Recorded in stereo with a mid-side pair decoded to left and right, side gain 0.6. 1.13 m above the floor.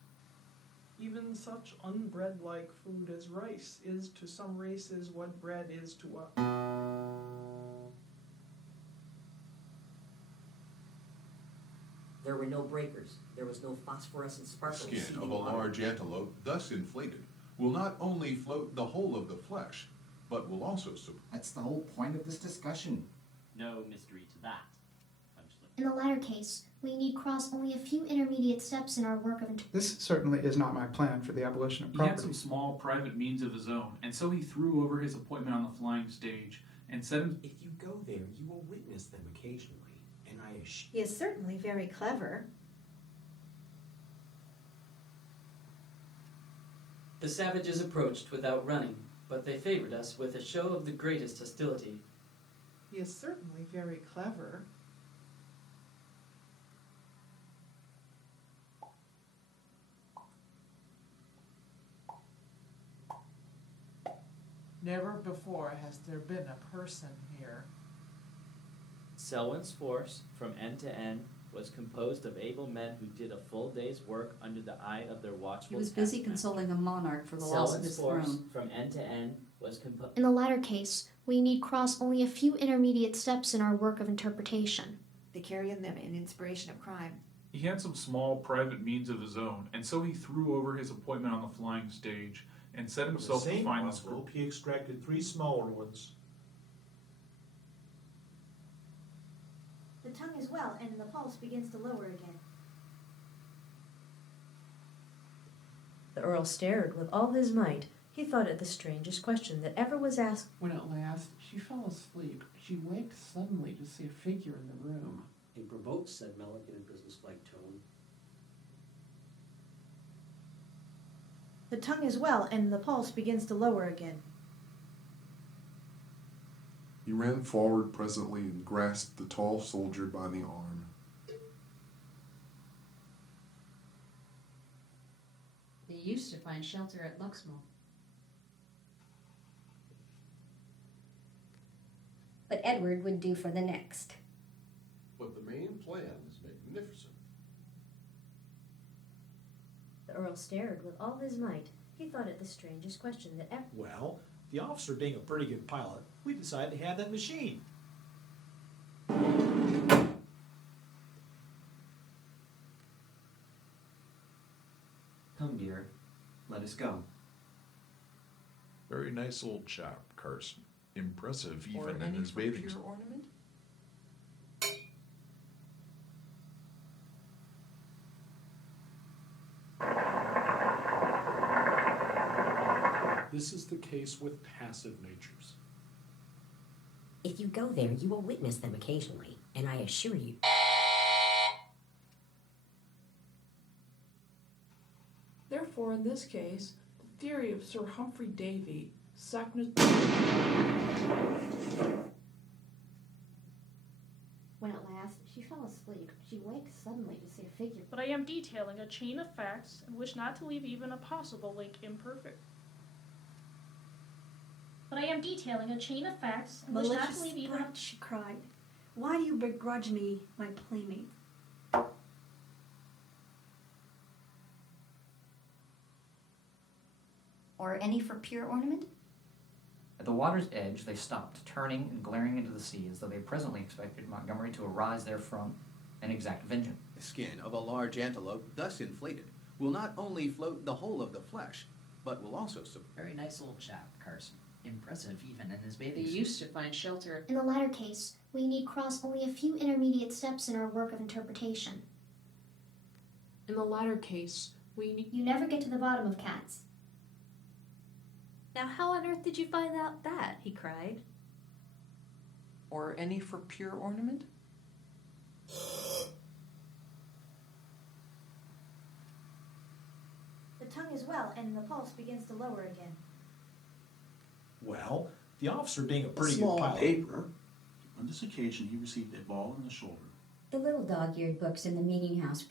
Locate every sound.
1.0 s a woman speaking: 15° right, 0.9 m
6.4 s a guitar: 60° right, 0.7 m
12.2 s a man speaking: 65° right, 1.1 m
14.7 s a man speaking: 20° right, 0.9 m
21.3 s a man speaking: 60° right, 1.4 m
23.5 s a man speaking: 65° right, 1.4 m
25.8 s a woman speaking: 65° right, 1.4 m
29.7 s a man speaking: straight ahead, 0.9 m
31.9 s a man speaking: 45° right, 1.1 m
37.4 s a woman speaking: 70° right, 1.0 m
40.9 s a woman speaking: straight ahead, 0.8 m
47.2 s a man speaking: 55° right, 1.1 m
52.9 s a woman speaking: 40° right, 0.8 m
58.8 s a pop: 25° right, 0.6 m
64.8 s a woman speaking: 25° left, 1.0 m
69.2 s a man speaking: 30° right, 0.7 m
75.7 s a woman speaking: 30° right, 0.7 m
77.4 s a man speaking: 60° right, 1.1 m
80.2 s a woman speaking: 35° right, 0.5 m
85.3 s a woman speaking: 25° right, 0.8 m
87.5 s a man speaking: 40° right, 0.9 m
93.1 s a man speaking: 65° right, 1.1 m
100.0 s a woman speaking: 55° right, 0.9 m
106.2 s a woman speaking: 45° left, 0.7 m
110.6 s a woman speaking: 45° right, 1.1 m
115.5 s a man speaking: 60° right, 0.8 m
121.7 s a woman speaking: 55° right, 0.6 m
127.1 s a man speaking: 20° right, 0.6 m
131.3 s a cowbell: 55° right, 1.1 m
135.9 s a woman speaking: 55° right, 1.3 m
142.5 s a woman speaking: 10° right, 1.0 m
145.2 s a man speaking: 55° right, 1.2 m
150.1 s a woman speaking: 55° left, 0.6 m
153.7 s a man speaking: 60° right, 0.5 m
159.1 s a sliding door: 55° right, 0.6 m
165.4 s a man speaking: 65° right, 1.3 m
168.9 s a man speaking: 35° left, 0.5 m
171.7 s a woman speaking: 5° left, 0.9 m
174.6 s a bell: 65° right, 1.0 m
179.8 s chopping: 25° right, 0.9 m
183.3 s a man speaking: 35° right, 0.7 m
187.2 s a woman speaking: 60° left, 0.5 m
190.4 s a buzzer: 50° right, 1.1 m
195.5 s a woman speaking: 35° left, 0.7 m
199.8 s an explosion: 35° right, 0.6 m
204.6 s a woman speaking: 50° right, 0.7 m
207.9 s a woman speaking: 5° left, 0.6 m
214.9 s a woman speaking: 60° right, 1.4 m
216.7 s a woman speaking: 45° right, 0.8 m
221.7 s a thud: 50° right, 1.2 m
227.6 s a woman speaking: 35° left, 0.8 m
230.0 s a man speaking: 25° right, 1.0 m
237.0 s a man speaking: 5° right, 0.5 m
243.0 s a man speaking: straight ahead, 1.0 m
245.9 s a woman speaking: 60° right, 0.8 m
247.3 s a woman speaking: 40° right, 1.1 m
253.5 s a woman speaking: 50° left, 0.6 m
255.1 s a woman speaking: 50° right, 1.2 m
258.6 s a woman speaking: 65° left, 0.5 m
262.7 s a woman speaking: 20° left, 0.5 m
265.5 s breathing: 60° right, 1.1 m
270.6 s a woman speaking: 65° right, 1.2 m
274.6 s a man speaking: 45° left, 0.8 m
276.2 s a woman speaking: straight ahead, 0.7 m
278.0 s a man speaking: 65° right, 1.4 m
280.5 s a woman speaking: 60° right, 1.3 m